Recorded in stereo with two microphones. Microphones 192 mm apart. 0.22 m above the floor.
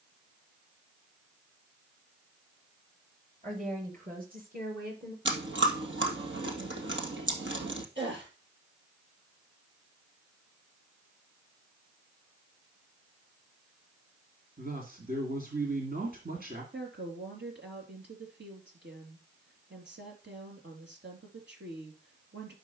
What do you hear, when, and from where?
3.4 s a woman speaking: 40° right (ahead or behind), 4.5 m; by 5.2 s 60° right (ahead or behind), 4.5 m
5.2 s chewing: 80° right, 2.5 m
8.0 s a gasp: 75° right (ahead or behind), 7.5 m
14.6 s a man speaking: 50° right (ahead or behind), 2 m
16.7 s a woman speaking: 70° right (ahead or behind), 4 m